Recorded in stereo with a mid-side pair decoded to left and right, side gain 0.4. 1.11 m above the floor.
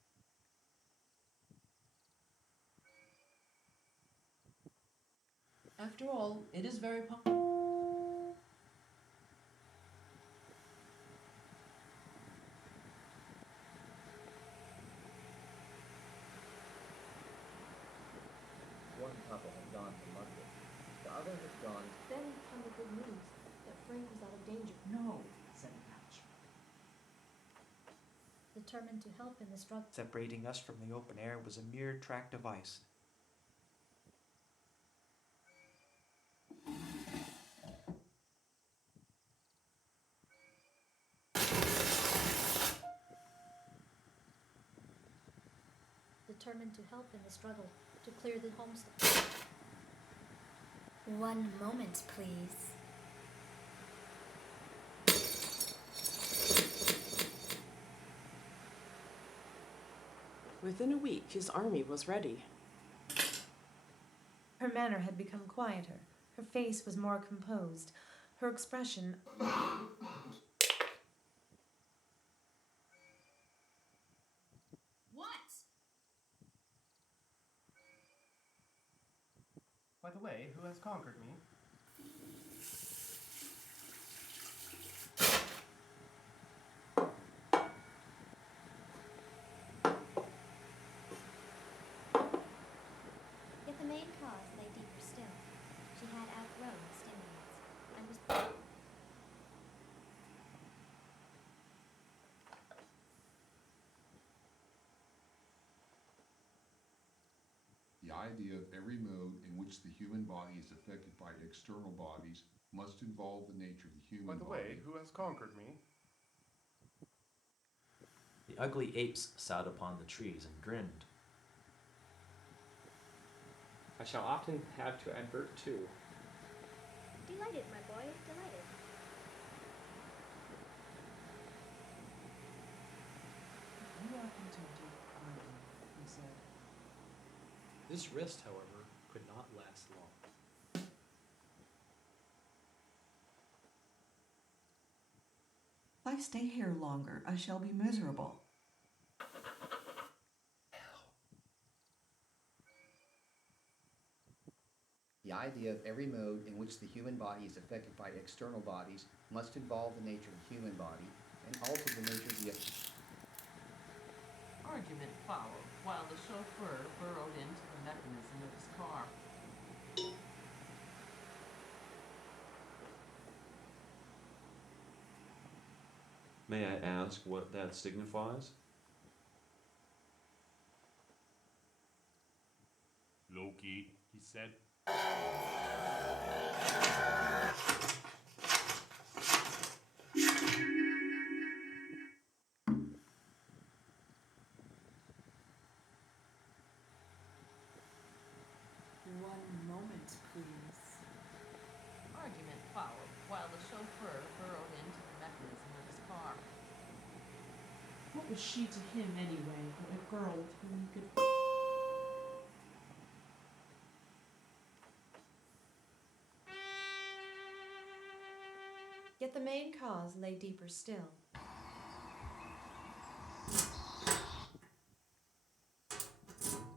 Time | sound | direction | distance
5.8 | a woman speaking | 60° right | 0.9 m
7.3 | a guitar | 55° right | 0.5 m
18.9 | a man speaking | 30° right | 0.6 m
22.1 | a woman speaking | 35° right | 0.6 m
24.8 | a woman speaking | 65° right | 0.9 m
28.6 | a woman speaking | 35° right | 0.7 m
29.9 | a man speaking | 40° left | 0.6 m
36.5 | a drawer | 60° left | 0.6 m
41.4 | crumpling | 65° right | 0.7 m
42.8 | a piano | 60° right | 1.0 m
46.3 | a woman speaking | 50° right | 0.7 m
49.0 | tearing paper | 20° right | 0.6 m
51.1 | a woman speaking | 40° right | 0.7 m
55.1 | breaking glass | 50° right | 0.7 m
60.6 | a woman speaking | 15° left | 0.5 m
63.1 | dishes clattering | 70° right | 1.0 m
64.6 | a woman speaking | 25° right | 0.6 m
69.3 | a cough | 20° left | 0.9 m
70.6 | crushing | 40° right | 0.6 m
75.1 | a woman speaking | 60° right | 0.9 m
80.0 | a man speaking | 15° left | 0.8 m
81.9 | a running tap | 65° right | 0.9 m
85.2 | tearing paper | 50° right | 0.7 m
87.0 | dishes clattering | 5° left | 0.6 m
93.7 | a woman speaking | 60° left | 0.6 m
98.3 | knocking | 15° right | 0.7 m
102.2 | crushing | 60° right | 0.9 m
108.0 | a man speaking | 50° right | 0.8 m
114.3 | a man speaking | 25° right | 0.6 m
118.5 | a man speaking | 25° left | 0.7 m
124.0 | a man speaking | 30° right | 0.5 m
127.3 | a woman speaking | 10° left | 0.6 m
133.8 | a woman speaking | 45° right | 0.8 m
137.9 | a man speaking | 60° right | 0.6 m
140.8 | a snare drum | 50° right | 0.5 m
146.1 | a woman speaking | 40° right | 0.8 m
149.2 | breathing | 40° left | 0.5 m
150.7 | whispering | 35° left | 0.6 m
155.2 | a man speaking | 45° right | 0.7 m
161.5 | a crack | 15° right | 0.6 m
164.6 | a woman speaking | 25° left | 0.8 m
170.0 | a cowbell | 15° left | 0.6 m
176.5 | a man speaking | 45° right | 0.6 m
183.3 | a man speaking | 5° right | 0.7 m
184.9 | a zipper | 10° left | 0.8 m
186.5 | scissors | 65° right | 0.6 m
190.1 | a ringtone | 65° right | 1.0 m
192.7 | knocking | 25° left | 0.9 m
199.1 | a woman speaking | 65° right | 0.5 m
202.1 | a woman speaking | 10° left | 0.8 m
208.1 | a woman speaking | 70° right | 1.1 m
211.2 | a guitar | 70° right | 1.0 m
216.5 | a trumpet | 5° left | 0.6 m
219.2 | a woman speaking | 55° right | 0.7 m
221.3 | a bird | 20° left | 0.9 m
223.5 | a cupboard door | 60° right | 0.6 m